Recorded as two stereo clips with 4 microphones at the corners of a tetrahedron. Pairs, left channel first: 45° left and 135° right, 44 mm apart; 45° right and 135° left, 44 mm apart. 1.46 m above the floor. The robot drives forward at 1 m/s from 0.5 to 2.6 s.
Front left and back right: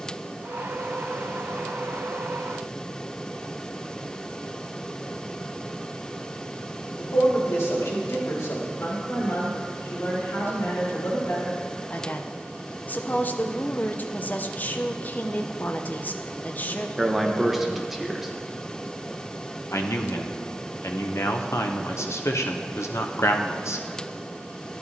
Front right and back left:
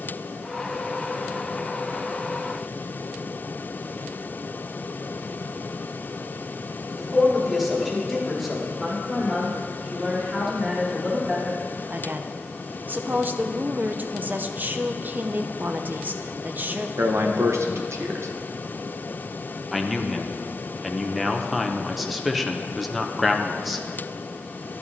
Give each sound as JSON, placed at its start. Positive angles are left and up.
{"t": 7.0, "sound": "a man speaking", "azimuth_deg": 50, "distance_m": 2.0}
{"t": 8.8, "sound": "a woman speaking", "azimuth_deg": 75, "distance_m": 3.5}
{"t": 11.9, "sound": "a woman speaking", "azimuth_deg": 90, "distance_m": 0.6}
{"t": 17.0, "sound": "a man speaking", "azimuth_deg": 140, "distance_m": 0.9}
{"t": 19.7, "sound": "a man speaking", "azimuth_deg": 50, "distance_m": 0.6}